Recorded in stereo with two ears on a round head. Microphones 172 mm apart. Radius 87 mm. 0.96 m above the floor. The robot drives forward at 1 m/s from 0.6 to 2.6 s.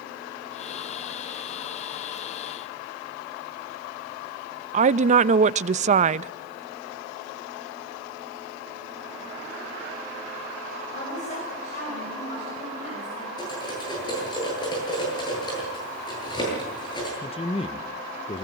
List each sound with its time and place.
4.7 s a woman speaking: 40° right (ahead or behind), 0.5 m
10.9 s a woman speaking: 40° left (ahead or behind), 5 m
13.4 s cutlery clinking: 20° left (ahead or behind), 9.5 m
17.2 s a man speaking: 30° left (ahead or behind), 0.6 m